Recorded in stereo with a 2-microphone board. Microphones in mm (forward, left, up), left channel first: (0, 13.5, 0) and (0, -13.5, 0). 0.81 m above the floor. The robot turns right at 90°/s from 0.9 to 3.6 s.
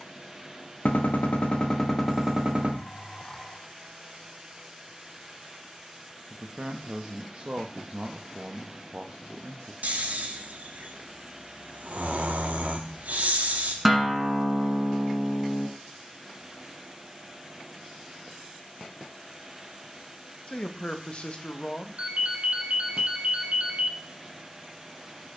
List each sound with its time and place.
0.8 s a gunshot: 75° left, 1.1 m; by 2.8 s 115° right, 1.1 m
6.3 s a man speaking: 45° right (ahead or behind), 0.6 m
9.8 s snoring: 65° right (ahead or behind), 0.9 m
13.8 s a guitar: 5° right (ahead or behind), 1.3 m
20.5 s a man speaking: 35° left (ahead or behind), 0.8 m
22.0 s a ringtone: 50° right (ahead or behind), 0.6 m